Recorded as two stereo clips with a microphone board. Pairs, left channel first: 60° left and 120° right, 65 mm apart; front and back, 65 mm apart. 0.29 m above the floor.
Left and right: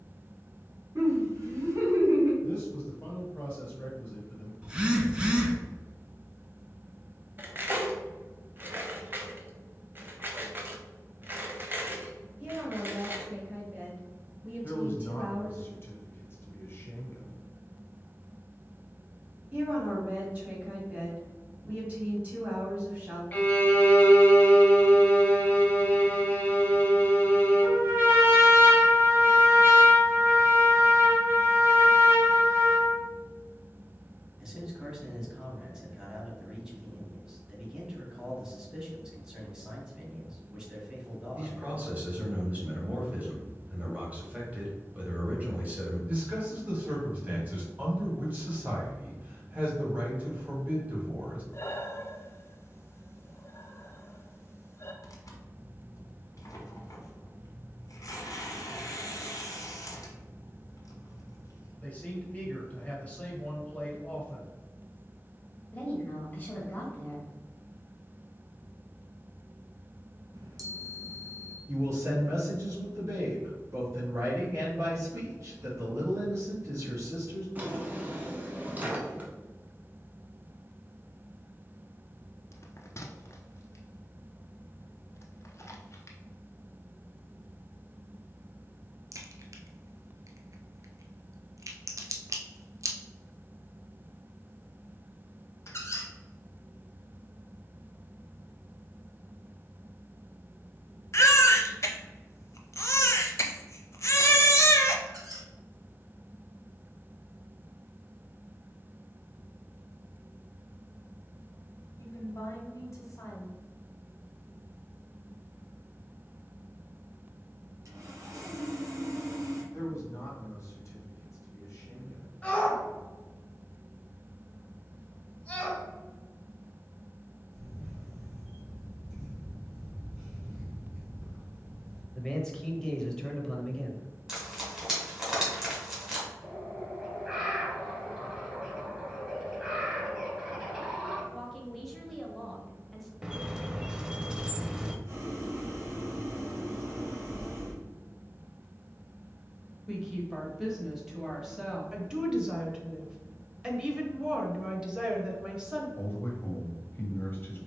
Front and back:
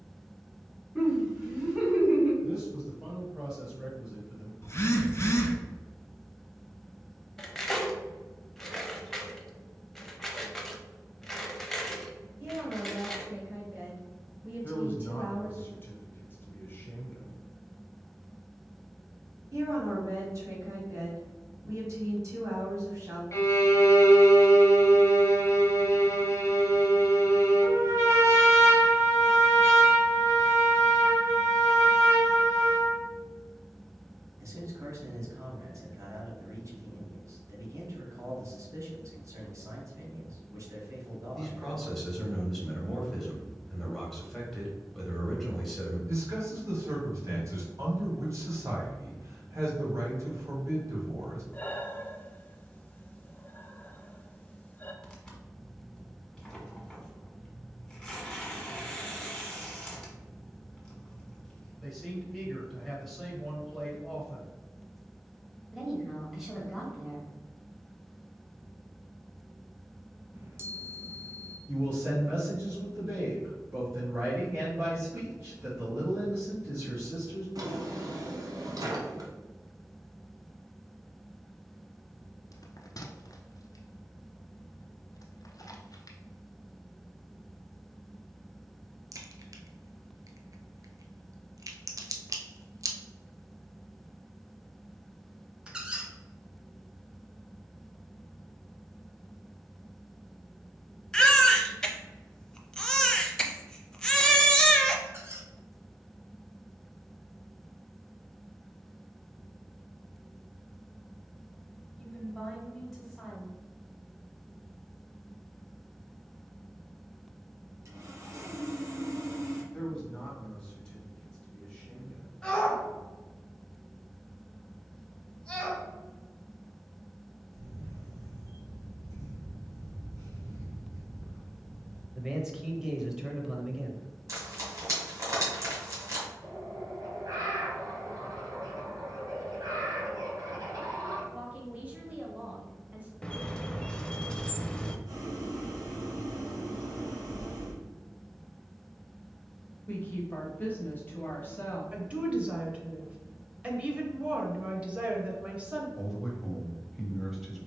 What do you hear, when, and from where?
0.9 s laughter: 110° right, 2 m; by 2.3 s 125° right, 1.6 m
2.4 s a man speaking: 100° left, 1.2 m
4.6 s a phone buzzing: 50° right, 0.8 m
7.4 s cutlery clinking: 85° right, 0.8 m
12.4 s a woman speaking: 155° right, 1.7 m
14.6 s a man speaking: 35° left, 1.2 m
19.5 s a woman speaking: straight behind, 2 m
23.3 s a violin: 5° left, 0.9 m
27.6 s a trumpet: 170° right, 1.4 m
34.4 s a man speaking: 165° left, 1.8 m
41.4 s a man speaking: 85° right, 1.8 m
46.1 s a man speaking: straight behind, 2 m
51.5 s breathing: 45° left, 0.6 m
55.0 s tearing paper: 75° left, 1.3 m
61.8 s a man speaking: 85° left, 1.5 m
65.7 s a woman speaking: 95° left, 1.7 m
70.3 s a chime: 125° right, 1.0 m
71.7 s a man speaking: 135° right, 1.9 m
77.5 s a drawer: 175° left, 1.1 m
82.5 s a bell: 20° left, 0.8 m
89.1 s a crack: 155° right, 0.7 m
95.7 s a squeak: 100° left, 1.0 m
101.1 s a baby crying: 75° left, 0.6 m
105.1 s a squeak: 130° right, 0.9 m
112.0 s a woman speaking: 85° left, 1.9 m
117.8 s sawing: 145° right, 1.9 m
119.7 s a man speaking: 80° left, 1.9 m
122.4 s a shout: 45° left, 1.2 m
127.5 s a camera shutter: 165° left, 2 m
132.2 s a man speaking: 115° left, 0.9 m
134.3 s frying: 160° left, 2 m
136.4 s a bird: 160° left, 2 m
141.3 s a woman speaking: 150° left, 1.2 m
143.2 s a squeak: 60° right, 0.6 m
145.1 s boiling: 170° right, 1.9 m
149.9 s a woman speaking: 40° right, 1.3 m
151.9 s a woman speaking: 170° right, 1.0 m
156.0 s a man speaking: 90° left, 1.2 m